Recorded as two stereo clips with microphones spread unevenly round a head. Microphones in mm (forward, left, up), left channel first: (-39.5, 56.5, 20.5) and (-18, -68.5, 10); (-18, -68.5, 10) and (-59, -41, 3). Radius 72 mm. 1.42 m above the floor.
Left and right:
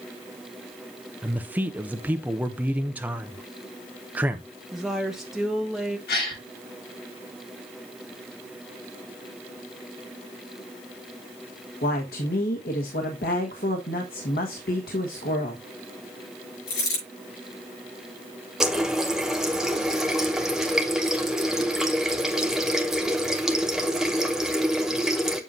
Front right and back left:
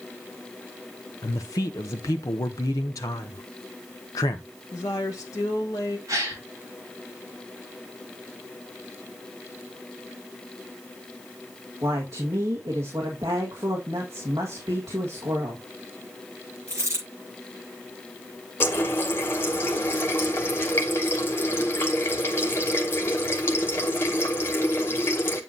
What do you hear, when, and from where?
1.2 s a man speaking: straight ahead, 0.7 m
4.7 s a woman speaking: 5° left, 1.3 m
6.1 s a gasp: 90° left, 4.5 m
11.8 s a woman speaking: 100° left, 1.6 m
16.7 s a dropped coin: 70° left, 6.5 m
18.6 s a running tap: 10° left, 0.8 m